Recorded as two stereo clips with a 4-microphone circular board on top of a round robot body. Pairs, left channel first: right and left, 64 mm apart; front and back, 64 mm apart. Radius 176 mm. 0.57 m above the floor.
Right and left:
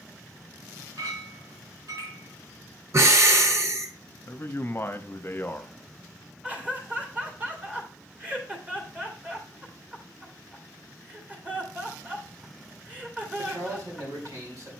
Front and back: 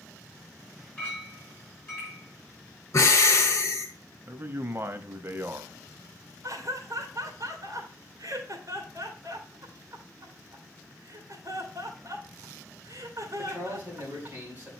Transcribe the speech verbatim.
Never you mind who they are. The Charles had never changed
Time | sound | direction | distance
1.0 | a clink | 75° left | 4.5 m
2.9 | breathing | 45° left | 0.6 m
4.3 | a man speaking | 140° right | 0.9 m
6.4 | laughter | 155° left | 2.5 m
13.4 | a man speaking | 115° left | 4 m